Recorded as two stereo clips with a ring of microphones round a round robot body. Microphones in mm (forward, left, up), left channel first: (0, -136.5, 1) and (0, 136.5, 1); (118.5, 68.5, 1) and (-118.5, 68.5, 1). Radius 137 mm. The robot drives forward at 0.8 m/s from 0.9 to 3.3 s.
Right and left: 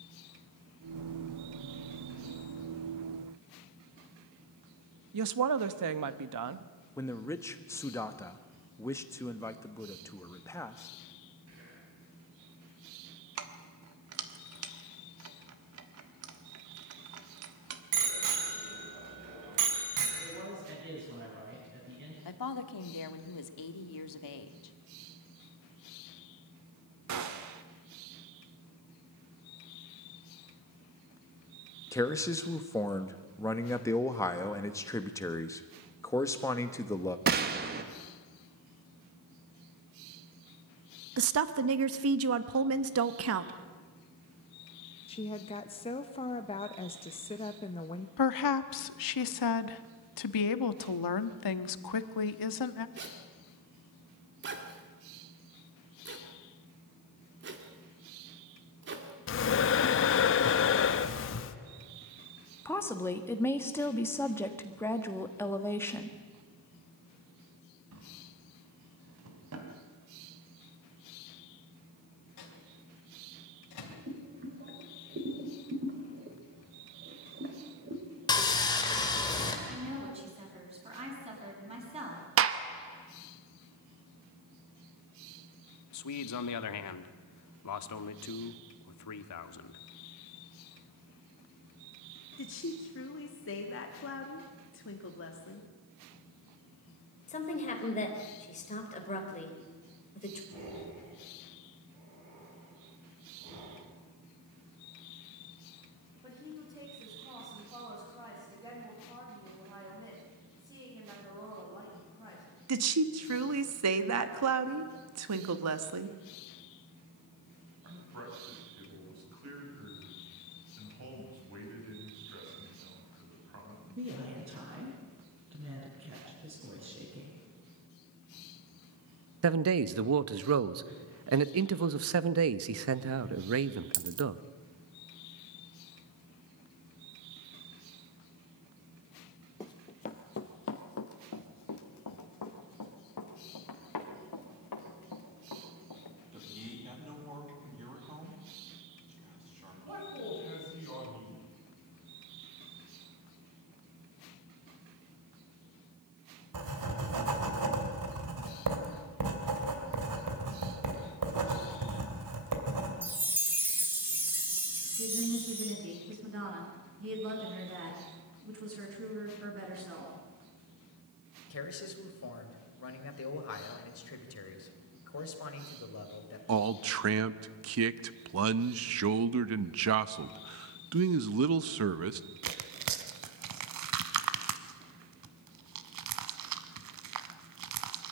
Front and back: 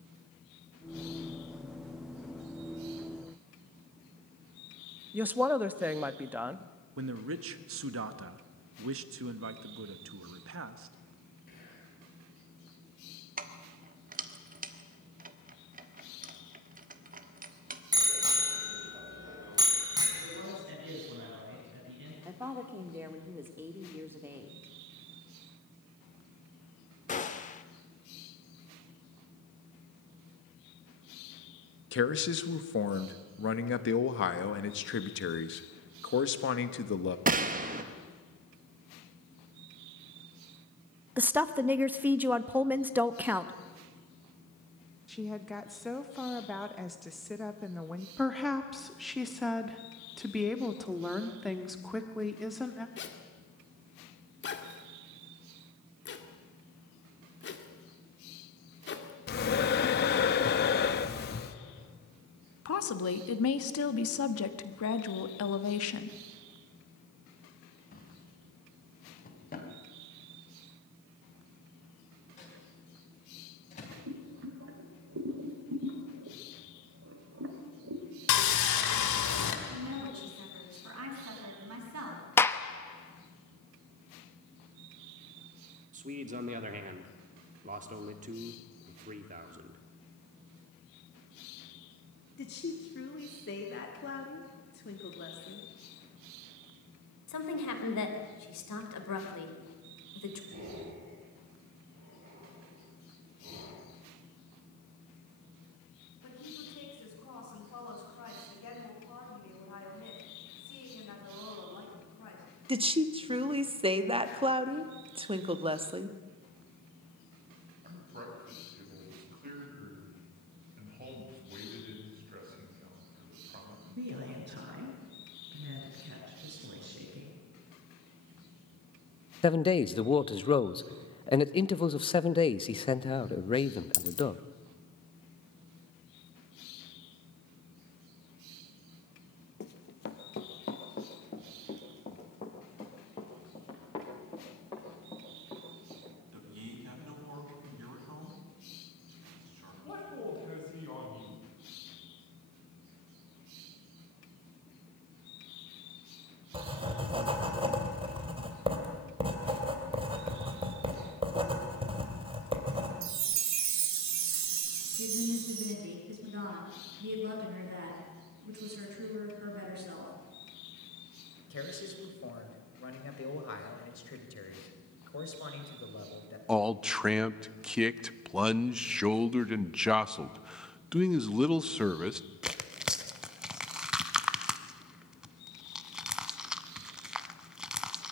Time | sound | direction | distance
5.1 | a woman speaking | 100° left | 0.9 m
7.0 | a man speaking | 170° right | 1.0 m
11.5 | whispering | 50° left | 6 m
13.4 | keys jangling | 125° left | 1.5 m
17.9 | a bicycle bell | 105° left | 4.5 m
20.2 | a man speaking | 145° left | 6 m
22.2 | a woman speaking | 100° right | 1.8 m
27.1 | a gunshot | 60° left | 1.4 m
31.9 | a man speaking | 15° right | 1.2 m
37.3 | a gunshot | 135° left | 1.2 m
41.2 | a woman speaking | 100° left | 0.9 m
45.1 | a woman speaking | 90° right | 0.9 m
48.2 | a woman speaking | 90° right | 1.1 m
53.0 | a zipper | 40° left | 2.5 m
59.3 | breathing | 50° right | 0.7 m
62.6 | a woman speaking | 10° right | 1.6 m
67.9 | a drawer | 55° left | 3 m
72.4 | a microwave | 65° right | 4.5 m
74.1 | boiling | 145° left | 3 m
78.3 | sawing | 15° right | 2.5 m
79.7 | a woman speaking | 160° left | 6.5 m
82.4 | a gunshot | 75° left | 1.2 m
85.9 | a man speaking | 115° right | 1.4 m
92.4 | a woman speaking | 50° right | 2 m
97.3 | a woman speaking | 25° right | 3.5 m
100.5 | breathing | 120° left | 8 m
106.2 | a woman speaking | 15° left | 5 m
112.7 | a woman speaking | 115° left | 1.5 m
117.8 | a man speaking | 130° left | 6.5 m
123.8 | a woman speaking | 135° left | 8 m
129.4 | a man speaking | 65° left | 0.7 m
133.9 | a dropped coin | 45° left | 0.6 m
139.6 | running footsteps | 15° right | 1.0 m
146.3 | a man speaking | 155° left | 6.5 m
149.8 | a man speaking | 70° left | 8.5 m
156.5 | writing | 110° left | 3 m
163.0 | a chime | 175° left | 2 m
165.0 | a woman speaking | 135° left | 8 m
171.5 | a man speaking | 50° right | 3 m
176.5 | a man speaking | 95° left | 0.7 m
182.4 | tearing paper | 95° left | 1.1 m